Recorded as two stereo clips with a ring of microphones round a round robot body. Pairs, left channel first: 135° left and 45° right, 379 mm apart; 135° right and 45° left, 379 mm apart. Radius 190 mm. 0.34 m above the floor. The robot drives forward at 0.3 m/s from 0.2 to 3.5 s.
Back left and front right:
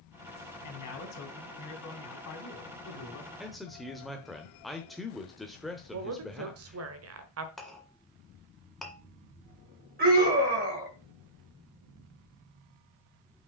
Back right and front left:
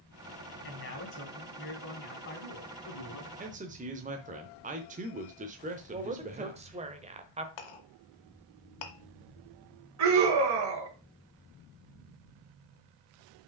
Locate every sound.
0.6 s a man speaking: 170° left, 2.5 m; by 3.3 s 175° left, 3 m
3.4 s a man speaking: 40° left, 0.9 m; by 6.9 s 45° left, 0.9 m
5.9 s a woman speaking: 20° right, 1.3 m
7.6 s a clink: 135° right, 1.6 m
10.0 s a scream: 15° left, 2 m